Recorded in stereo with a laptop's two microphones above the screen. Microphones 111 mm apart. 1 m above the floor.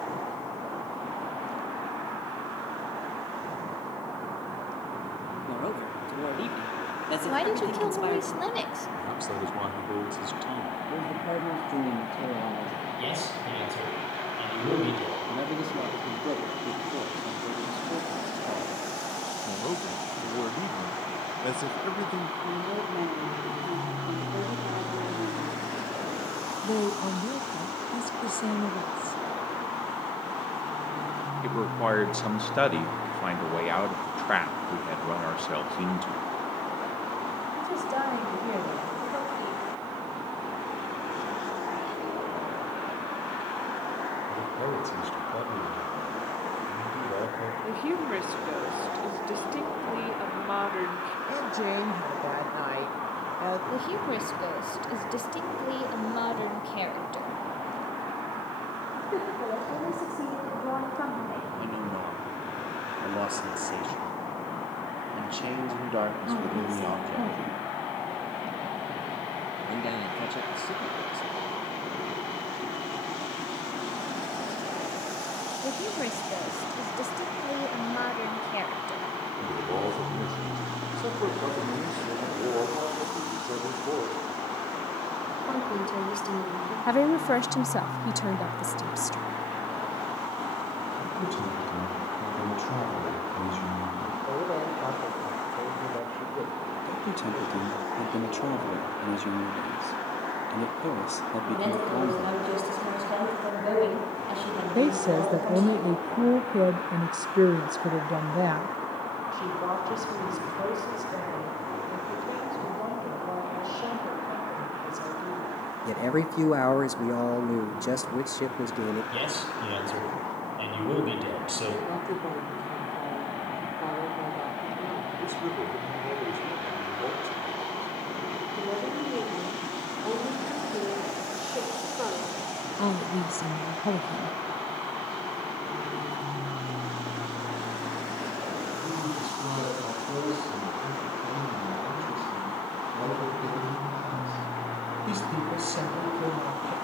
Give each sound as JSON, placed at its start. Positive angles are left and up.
{"t": 5.5, "sound": "a man speaking", "side_deg": 55, "distance_m": 2.5}
{"t": 7.3, "sound": "a woman speaking", "side_deg": 5, "distance_m": 1.2}
{"t": 9.0, "sound": "a man speaking", "side_deg": -50, "distance_m": 3.0}
{"t": 10.9, "sound": "a man speaking", "side_deg": 60, "distance_m": 1.6}
{"t": 13.0, "sound": "a man speaking", "side_deg": -70, "distance_m": 7.0}
{"t": 15.3, "sound": "a man speaking", "side_deg": -50, "distance_m": 2.5}
{"t": 19.4, "sound": "a man speaking", "side_deg": 40, "distance_m": 0.8}
{"t": 22.4, "sound": "a woman speaking", "side_deg": -75, "distance_m": 3.0}
{"t": 26.6, "sound": "a woman speaking", "side_deg": 50, "distance_m": 1.0}
{"t": 31.4, "sound": "a man speaking", "side_deg": 10, "distance_m": 1.1}
{"t": 37.5, "sound": "a woman speaking", "side_deg": -30, "distance_m": 6.5}
{"t": 44.3, "sound": "a man speaking", "side_deg": 85, "distance_m": 4.0}
{"t": 47.6, "sound": "a woman speaking", "side_deg": -15, "distance_m": 3.0}
{"t": 51.3, "sound": "a woman speaking", "side_deg": -30, "distance_m": 1.0}
{"t": 53.7, "sound": "a woman speaking", "side_deg": 50, "distance_m": 1.7}
{"t": 59.0, "sound": "a woman speaking", "side_deg": 20, "distance_m": 3.0}
{"t": 61.6, "sound": "a man speaking", "side_deg": -55, "distance_m": 2.5}
{"t": 66.3, "sound": "a woman speaking", "side_deg": -70, "distance_m": 2.5}
{"t": 69.6, "sound": "a man speaking", "side_deg": 55, "distance_m": 0.9}
{"t": 75.6, "sound": "a woman speaking", "side_deg": 25, "distance_m": 1.8}
{"t": 79.4, "sound": "a man speaking", "side_deg": -40, "distance_m": 3.0}
{"t": 85.5, "sound": "a woman speaking", "side_deg": 10, "distance_m": 4.5}
{"t": 86.9, "sound": "a woman speaking", "side_deg": 30, "distance_m": 0.6}
{"t": 91.0, "sound": "a man speaking", "side_deg": 75, "distance_m": 6.5}
{"t": 94.3, "sound": "a man speaking", "side_deg": 15, "distance_m": 3.5}
{"t": 96.8, "sound": "a man speaking", "side_deg": 80, "distance_m": 1.5}
{"t": 101.4, "sound": "a woman speaking", "side_deg": -60, "distance_m": 6.5}
{"t": 104.8, "sound": "a woman speaking", "side_deg": -40, "distance_m": 0.7}
{"t": 109.3, "sound": "a woman speaking", "side_deg": -35, "distance_m": 4.0}
{"t": 115.8, "sound": "a man speaking", "side_deg": 30, "distance_m": 0.8}
{"t": 119.1, "sound": "a man speaking", "side_deg": -60, "distance_m": 4.5}
{"t": 121.9, "sound": "a woman speaking", "side_deg": 25, "distance_m": 3.0}
{"t": 125.2, "sound": "a man speaking", "side_deg": -20, "distance_m": 3.0}
{"t": 128.6, "sound": "a woman speaking", "side_deg": -10, "distance_m": 3.5}
{"t": 132.8, "sound": "a woman speaking", "side_deg": 60, "distance_m": 1.1}
{"t": 138.7, "sound": "a man speaking", "side_deg": -65, "distance_m": 8.0}
{"t": 145.1, "sound": "a woman speaking", "side_deg": -70, "distance_m": 4.5}